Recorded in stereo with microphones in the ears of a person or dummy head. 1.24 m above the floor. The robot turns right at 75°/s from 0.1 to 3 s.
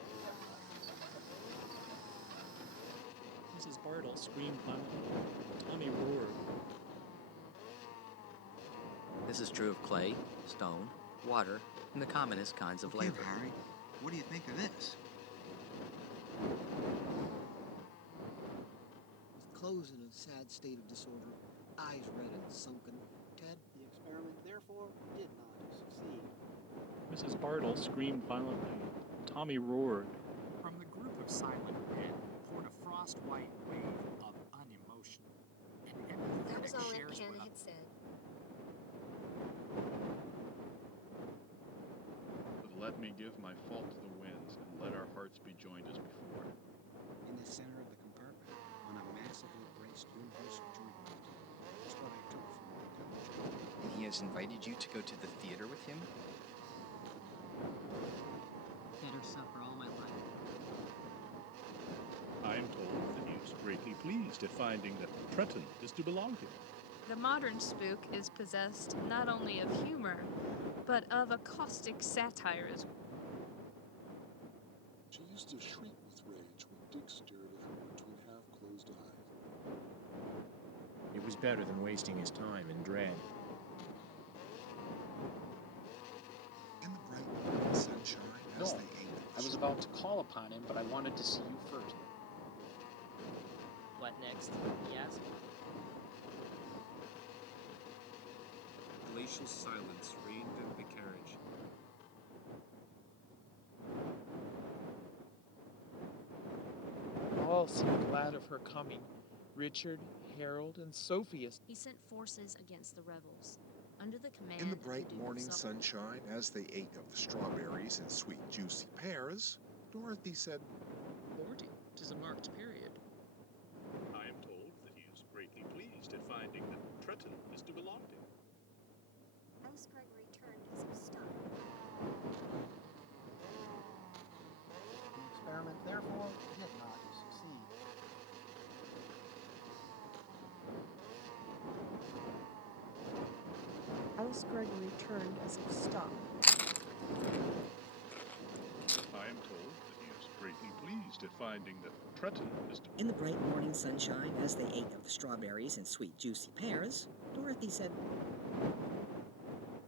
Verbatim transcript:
Missus Bartle screamed loudly. Tommy roared. This is true of clay, stone, water, and the commonest kinds of okay, labor. Harry, what do you think of this? With clothes in a sad state of disorder, eyes red and sunken, Ted? The experiment, therefore, did not succeed. Missus Bartle screamed violently. Tommy roared. From the group of silent men poured a frost-white wave of unemotional and empathetic That was all Aunt Hannah had said. But let me give my fault to the winds and let our hearts be joined as before. In the center of the compartment, on a massively braced universal joint, that's what I took from my intelligence. And he has invited you to go to the theater with him? Better suffer all my life. I am told that he is greatly pleased at finding that Trenton is to belong to him. The modern spook is possessed not only of humor, but of a caustic satire as well. She used to shriek with rage when Dick stared at her between half-closed eyes. It was better than wasting his time in dread. In the bright sunshine, as no, they ate the I was about to call upon him, but I wanted to see you first. What next? He asked. Glacial silence reigned in the carriage. All seemed glad of her coming. Richard, Harold, and Sophius. He sent forces against the rebels. Under the command In the bright the morning sunshine, as they ate of the strawberries and sweet juicy pears, Dorothy said, Forty. 'Tis a marked period. I am told that he is greatly pleased at finding that Trenton is to belong to him. Alice Gregory turned as if stunned. The experiment, therefore, did not succeed. Alice Gregory turned as if stunned. I am told that he is greatly pleased at finding that Trenton is to... In the bright morning sunshine, as they ate of the strawberries and sweet juicy pears, Dorothy said...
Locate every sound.
3.5 s a man speaking: 40° right (ahead or behind)
9.3 s a man speaking: 70° left (ahead or behind)
12.8 s a man speaking: 65° left (ahead or behind)
19.4 s a man speaking: 80° left
23.7 s a man speaking: 40° right (ahead or behind)
27.1 s a man speaking: 5° right (ahead or behind)
30.6 s a man speaking: 50° right (ahead or behind)
36.5 s a woman speaking: 75° left (ahead or behind)
42.6 s a man speaking: 10° left (ahead or behind)
47.2 s a man speaking: 60° right (ahead or behind)
53.8 s a man speaking: centre (ahead or behind)
59.0 s a man speaking: 75° left (ahead or behind)
62.4 s a man speaking: 50° right (ahead or behind)
67.1 s a woman speaking: 75° left (ahead or behind)
75.1 s a man speaking: 30° right (ahead or behind)
81.1 s a man speaking: 60° right (ahead or behind)
86.8 s a man speaking: 75° right (ahead or behind)
88.6 s a man speaking: 25° left (ahead or behind)
94.0 s a man speaking: 20° right (ahead or behind)
98.9 s a man speaking: 55° left (ahead or behind)
107.4 s a woman speaking: 30° left (ahead or behind)
111.7 s a woman speaking: 75° left (ahead or behind)
114.6 s a man speaking: 15° right (ahead or behind)
121.4 s a woman speaking: 60° right (ahead or behind)
124.1 s a man speaking: 55° left (ahead or behind)
129.6 s a woman speaking: 65° right (ahead or behind)
135.2 s a man speaking: 20° left (ahead or behind)
144.2 s a woman speaking: 15° right (ahead or behind)
146.4 s chewing: 5° left (ahead or behind)
149.1 s a man speaking: 5° left (ahead or behind)
153.0 s a man speaking: 35° right (ahead or behind)